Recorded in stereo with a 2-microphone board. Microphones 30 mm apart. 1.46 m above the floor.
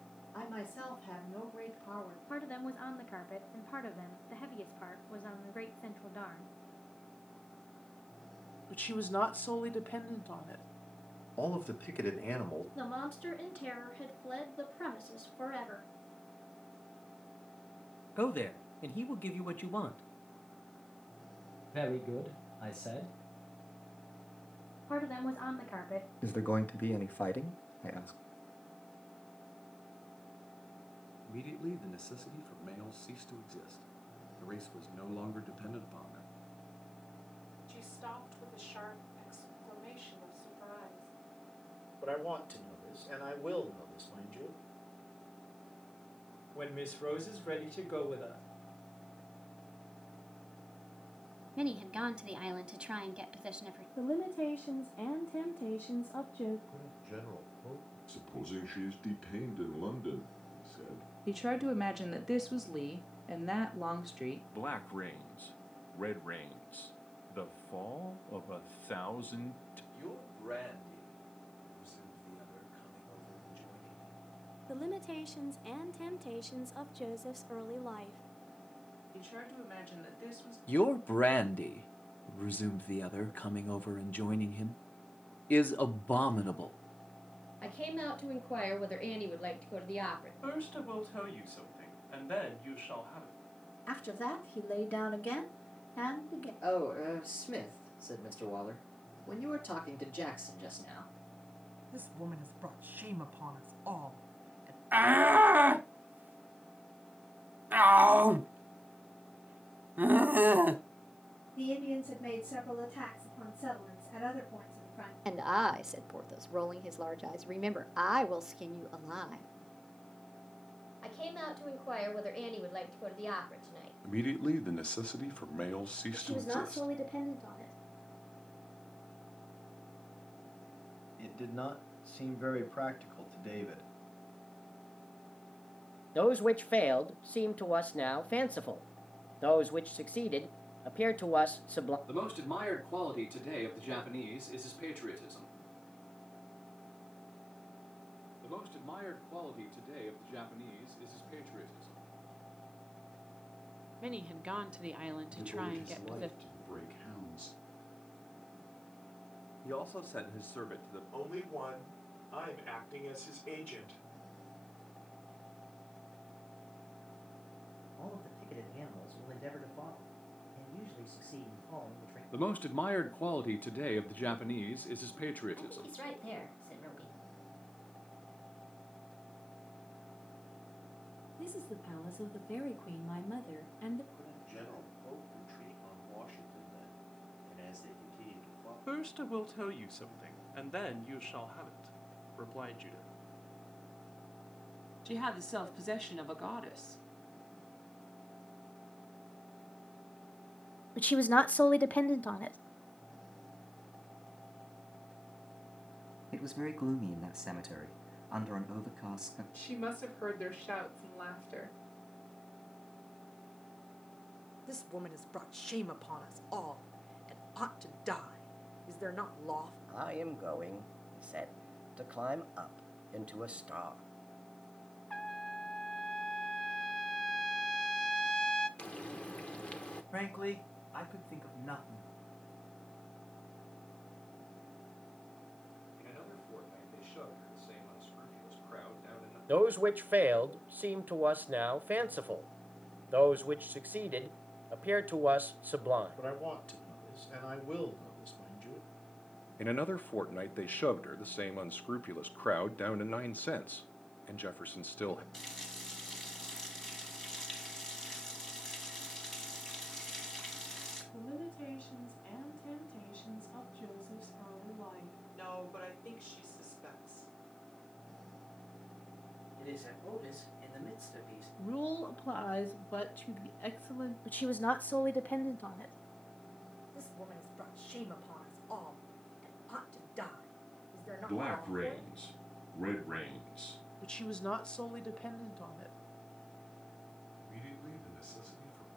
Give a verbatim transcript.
I myself have no great power. Part of them was on the carpet, and part of them, the heaviest part, was on the great central darn. But she was not solely dependent on it. All of the picketed animals... The monster in terror had fled the premises forever. Go there, and he will give you what you want. Very good, I said. Part of them was on the carpet. Is there going to be any fighting? I asked. Immediately, the necessity for males ceased to exist. The race was no longer dependent upon them. She stopped with a sharp exclamation of surprise. But I want to know this, and I will know this, mind you. When Miss Rose is ready to go with us. Many had gone to the island to try and get possession of her. The limitations and temptations of Joe. General Pope. Supposing she is detained in London, he said. He tried to imagine that this was Lee, and that Longstreet. Black rains, red rains, the fall of a thousand... Your brandy, resumed the other, coming over and joining him. The limitations and temptations of Joseph's early life. He tried to imagine that this was... Your brandy, resumed the other, coming over and joining him, is abominable. I came out to inquire whether Annie would like to go to the opera. First I will tell you something, and then you shall have it. After that, he lay down again, and again. Oh, uh, Smith, said Mister Waller, when you were talking to Jackson just now. This woman has brought shame upon us all. Ah! Ow! The Indians had made several attacks upon settlements at other points in the front. And I, said Porthos, rolling his large eyes, remember, I will skin you alive. I came out to inquire whether Annie would like to go to the opera tonight. Immediately, the necessity for males ceased to exist. She was not solely dependent on it. It did not seem very practical to David. Those which failed seemed to us now fanciful. Those which succeeded appeared to us sublime. The most admired quality today of the Japanese is his patriotism. The most admired quality today of the Japanese is his patriotism. Many had gone to the island to try and get possession. To break hounds. He also sent his servant to the... Only one. I'm acting as his agent. All of the picketed animals will endeavor to follow, and usually succeed in following the train. The most admired quality today of the Japanese is his patriotism. I think he's right there, said Roby. This is the palace of the Fairy Queen, my mother, and the... General Pope retreat on Washington then, and as they continue to follow... First I will tell you something, and then you shall have it, replied Judith. She had the self-possession of a goddess. But she was not solely dependent on it. It was very gloomy in that cemetery, under an overcast sky. She must have heard their shouts and laughter. This woman has brought shame upon us all, and ought to die. Is there not law? I am going, he said, to climb up into a star. Frankly, I could think of nothing. In another fortnight, they shoved her, the same unscrupulous crowd, down in the... Those which failed seemed to us now fanciful. Those which succeeded appeared to us sublime. But I want to know this, and I will know this, mind you. In another fortnight, they shoved her, the same unscrupulous crowd, down to nine cents, and Jefferson still had... Limitations and temptations of Joseph's early life. No, but I think she suspects. It is at Otis in the midst of these. Rule applies, but to the excellent... But she was not solely dependent on it. This woman has brought shame upon us all, and ought to die. Is there not... Black rains, red rains. But she was not solely dependent on it. Immediately, the necessity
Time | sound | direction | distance
0.3 | a woman speaking | 80° left | 1.7 m
2.3 | a woman speaking | 45° left (ahead or behind) | 0.6 m
8.7 | a woman speaking | 65° left (ahead or behind) | 0.9 m
11.4 | a man speaking | 75° left (ahead or behind) | 1.4 m
12.8 | a woman speaking | 70° left (ahead or behind) | 3 m
18.2 | a man speaking | 85° left | 0.9 m
21.7 | a man speaking | 40° left (ahead or behind) | 1.4 m
24.9 | a woman speaking | 75° left (ahead or behind) | 1.3 m
26.2 | a man speaking | 65° left (ahead or behind) | 0.9 m
31.3 | a man speaking | 30° left (ahead or behind) | 1.5 m
37.7 | a woman speaking | 85° left | 6.5 m
42.0 | a man speaking | 50° left (ahead or behind) | 4 m
46.5 | a woman speaking | 65° left (ahead or behind) | 2 m
51.6 | a woman speaking | 25° right (ahead or behind) | 0.8 m
54.0 | a woman speaking | 85° left | 0.8 m
56.7 | a man speaking | 25° left (ahead or behind) | 1.3 m
58.1 | a man speaking | 35° left (ahead or behind) | 3 m
61.3 | a woman speaking | centre (ahead or behind) | 0.6 m
64.5 | a man speaking | 70° left (ahead or behind) | 0.9 m
69.9 | a man speaking | 85° left | 6 m
74.7 | a woman speaking | 5° left (ahead or behind) | 0.7 m
79.1 | a woman speaking | 85° left | 5 m
80.7 | a man speaking | 65° left (ahead or behind) | 0.8 m
87.6 | a woman speaking | 40° left (ahead or behind) | 2.5 m
90.4 | a woman speaking | 60° left (ahead or behind) | 3.5 m
93.9 | a woman speaking | 80° left | 1.9 m
96.6 | a man speaking | 80° left | 3 m
101.9 | a woman speaking | 75° right (ahead or behind) | 0.9 m
104.9 | a shout | 75° right (ahead or behind) | 0.7 m
111.6 | a woman speaking | 85° left | 3 m
115.2 | a woman speaking | 10° right (ahead or behind) | 0.6 m
121.0 | a woman speaking | 20° left (ahead or behind) | 1.2 m
124.0 | a man speaking | 35° left (ahead or behind) | 0.9 m
126.1 | a woman speaking | 35° left (ahead or behind) | 4.5 m
131.2 | a man speaking | 45° left (ahead or behind) | 1.7 m
136.2 | a man speaking | 50° left (ahead or behind) | 0.5 m
142.1 | a man speaking | 65° left (ahead or behind) | 4 m
148.4 | a man speaking | 75° left (ahead or behind) | 3 m
154.0 | a woman speaking | 35° right (ahead or behind) | 0.7 m
155.3 | a man speaking | 50° left (ahead or behind) | 3 m
159.6 | a man speaking | 70° left (ahead or behind) | 1.0 m
161.1 | a man speaking | 80° left | 6.5 m
168.0 | a man speaking | 60° left (ahead or behind) | 1.7 m
172.3 | a man speaking | 60° left (ahead or behind) | 0.7 m
175.6 | a woman speaking | 50° left (ahead or behind) | 2.5 m
181.4 | a woman speaking | 80° left | 1.7 m
184.1 | a man speaking | 80° left | 4.5 m
188.9 | a woman speaking | 20° left (ahead or behind) | 0.8 m
195.1 | a woman speaking | 20° left (ahead or behind) | 1.7 m
201.0 | a woman speaking | 50° left (ahead or behind) | 0.5 m
206.3 | a man speaking | 5° right (ahead or behind) | 1.0 m
209.5 | a woman speaking | 75° left (ahead or behind) | 3.5 m
214.7 | a woman speaking | 15° left (ahead or behind) | 0.9 m
219.9 | a man speaking | 35° right (ahead or behind) | 0.7 m
225.1 | a trumpet | 30° left (ahead or behind) | 0.6 m
228.8 | frying | 40° left (ahead or behind) | 0.7 m
230.1 | a man speaking | 75° left (ahead or behind) | 2 m
236.0 | a man speaking | 65° left (ahead or behind) | 5 m
239.5 | a man speaking | 70° right (ahead or behind) | 0.7 m
246.2 | a man speaking | 50° left (ahead or behind) | 2.5 m
249.6 | a man speaking | 65° left (ahead or behind) | 0.7 m
255.3 | a running tap | 20° left (ahead or behind) | 1.7 m
261.1 | a woman speaking | 55° left (ahead or behind) | 3.5 m
265.3 | a woman speaking | 60° left (ahead or behind) | 4.5 m
269.6 | a man speaking | 90° left | 6.5 m
271.6 | a woman speaking | 70° left (ahead or behind) | 1.2 m
274.2 | a woman speaking | 60° left (ahead or behind) | 1.0 m
276.9 | a woman speaking | 45° left (ahead or behind) | 2.5 m
281.3 | a man speaking | 30° left (ahead or behind) | 3.5 m
284.0 | a woman speaking | 25° left (ahead or behind) | 0.8 m
287.4 | a man speaking | 45° left (ahead or behind) | 5 m